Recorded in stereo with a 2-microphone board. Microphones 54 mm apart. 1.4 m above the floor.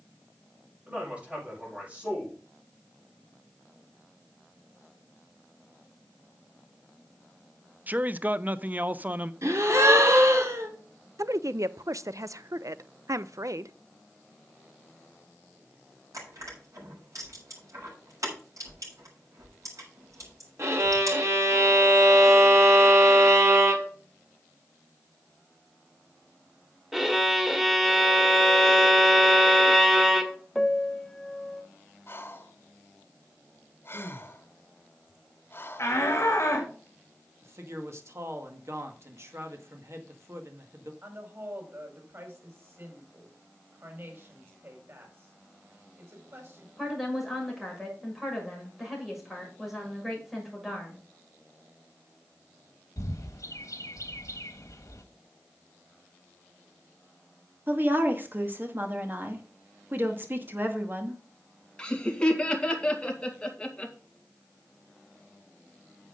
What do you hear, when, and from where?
0.9 s a man speaking: 25° right (ahead or behind), 6 m
7.9 s a man speaking: 30° right (ahead or behind), 0.6 m
9.4 s a gasp: 65° right (ahead or behind), 1.9 m
11.2 s a woman speaking: 75° right (ahead or behind), 0.5 m
16.1 s crushing: 80° right, 7 m
20.6 s a violin: 55° right (ahead or behind), 1.7 m
26.9 s a violin: 5° right (ahead or behind), 1.2 m
30.6 s a piano: 5° left (ahead or behind), 0.8 m
32.1 s breathing: 45° left (ahead or behind), 1.4 m
35.8 s a shout: 60° left (ahead or behind), 3 m
37.4 s a man speaking: 55° right (ahead or behind), 1.8 m
41.0 s a woman speaking: 50° right (ahead or behind), 5.5 m
46.8 s a woman speaking: 5° right (ahead or behind), 6.5 m
53.0 s a bird: 75° left (ahead or behind), 1.4 m
57.7 s a woman speaking: 40° right (ahead or behind), 2 m
61.8 s laughter: 15° left (ahead or behind), 2 m